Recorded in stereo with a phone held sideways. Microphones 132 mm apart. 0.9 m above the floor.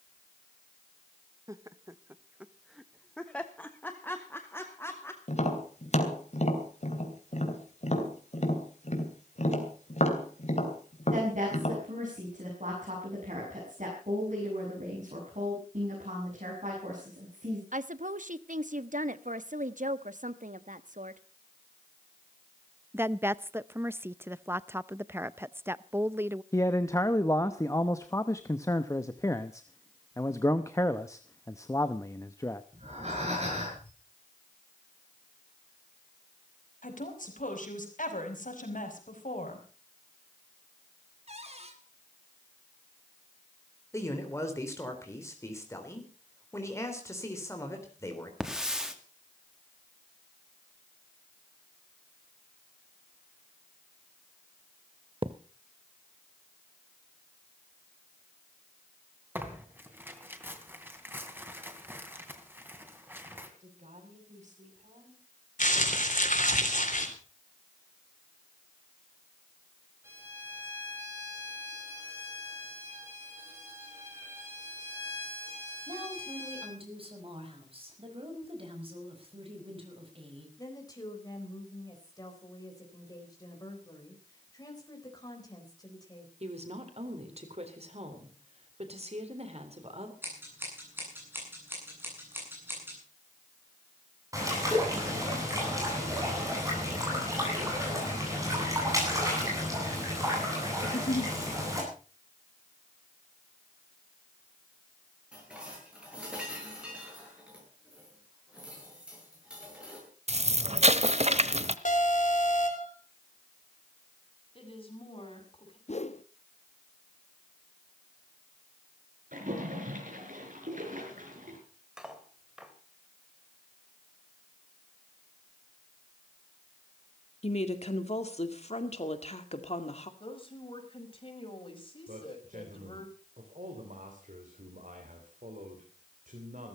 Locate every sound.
1.5 s laughter: 25° right (ahead or behind), 1.2 m; by 5.2 s 20° left (ahead or behind), 3 m
5.3 s tapping: 60° left (ahead or behind), 3 m
11.1 s a woman speaking: 70° right (ahead or behind), 7 m
17.7 s a woman speaking: 75° right (ahead or behind), 1.1 m
22.9 s a woman speaking: 15° right (ahead or behind), 0.6 m
26.5 s a man speaking: 20° left (ahead or behind), 0.8 m
32.7 s breathing: 55° right (ahead or behind), 7.5 m
36.8 s a woman speaking: 85° left, 5 m
41.3 s a cupboard door: 55° right (ahead or behind), 2.5 m
43.9 s a man speaking: 20° left (ahead or behind), 3.5 m
48.4 s a hiss: 5° right (ahead or behind), 2 m
55.2 s a thud: 40° right (ahead or behind), 0.8 m
59.4 s tearing paper: 15° right (ahead or behind), 2.5 m
63.6 s a woman speaking: 65° right (ahead or behind), 8 m
65.6 s crumpling: 75° left (ahead or behind), 4 m
70.0 s a violin: 20° right (ahead or behind), 7.5 m
75.9 s a woman speaking: 45° right (ahead or behind), 6 m
80.6 s a woman speaking: 30° left (ahead or behind), 4.5 m
86.4 s a woman speaking: 50° right (ahead or behind), 4 m
90.2 s scissors: 15° right (ahead or behind), 9 m
94.3 s a bird: 25° right (ahead or behind), 9.5 m
100.8 s a giggle: 75° left (ahead or behind), 2.5 m
105.3 s dishes clattering: 10° right (ahead or behind), 9.5 m
110.3 s an explosion: 55° right (ahead or behind), 1.1 m
111.8 s an alarm: 75° left (ahead or behind), 4.5 m
114.5 s a woman speaking: 40° left (ahead or behind), 6.5 m
115.9 s a whoosh: 60° left (ahead or behind), 0.7 m
119.3 s a splash: 85° right, 5.5 m
122.0 s cutlery clinking: 5° right (ahead or behind), 2.5 m
127.4 s a woman speaking: 55° left (ahead or behind), 2.5 m
130.2 s a woman speaking: 40° left (ahead or behind), 6 m
132.1 s a man speaking: 80° right, 3.5 m